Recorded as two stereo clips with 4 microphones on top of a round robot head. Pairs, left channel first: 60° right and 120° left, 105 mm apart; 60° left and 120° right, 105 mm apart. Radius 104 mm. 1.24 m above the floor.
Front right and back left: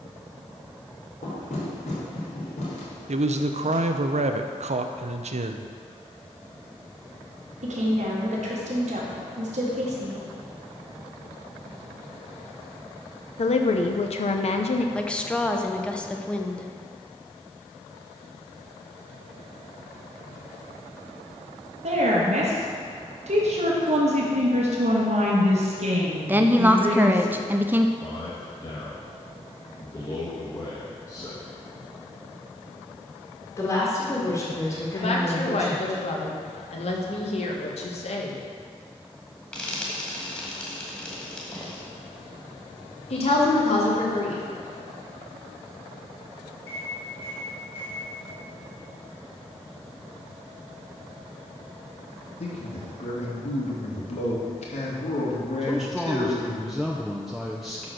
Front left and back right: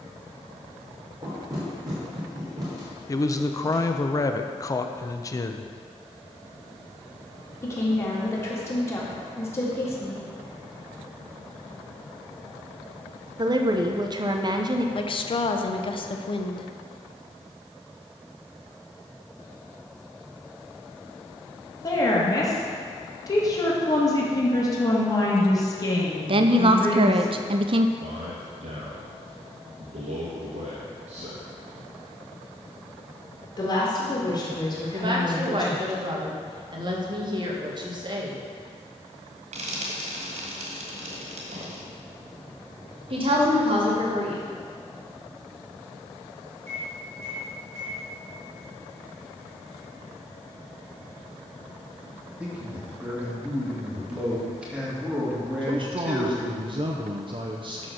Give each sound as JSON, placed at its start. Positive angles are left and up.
{"t": 1.2, "sound": "knocking", "azimuth_deg": -65, "distance_m": 3.0}
{"t": 3.1, "sound": "a man speaking", "azimuth_deg": 115, "distance_m": 0.7}
{"t": 7.6, "sound": "a woman speaking", "azimuth_deg": 125, "distance_m": 2.0}
{"t": 13.4, "sound": "a woman speaking", "azimuth_deg": -75, "distance_m": 0.8}
{"t": 14.9, "sound": "a woman speaking", "azimuth_deg": 25, "distance_m": 0.9}
{"t": 21.8, "sound": "a woman speaking", "azimuth_deg": 115, "distance_m": 2.0}
{"t": 26.3, "sound": "a woman speaking", "azimuth_deg": -165, "distance_m": 0.5}
{"t": 28.0, "sound": "a man speaking", "azimuth_deg": -120, "distance_m": 1.5}
{"t": 33.6, "sound": "a woman speaking", "azimuth_deg": 5, "distance_m": 2.0}
{"t": 34.9, "sound": "a woman speaking", "azimuth_deg": -75, "distance_m": 1.8}
{"t": 39.5, "sound": "frying", "azimuth_deg": -135, "distance_m": 2.0}
{"t": 43.1, "sound": "a woman speaking", "azimuth_deg": -85, "distance_m": 2.5}
{"t": 46.7, "sound": "a microwave", "azimuth_deg": -90, "distance_m": 4.0}
{"t": 52.4, "sound": "a man speaking", "azimuth_deg": -45, "distance_m": 2.5}
{"t": 55.6, "sound": "a man speaking", "azimuth_deg": -150, "distance_m": 0.8}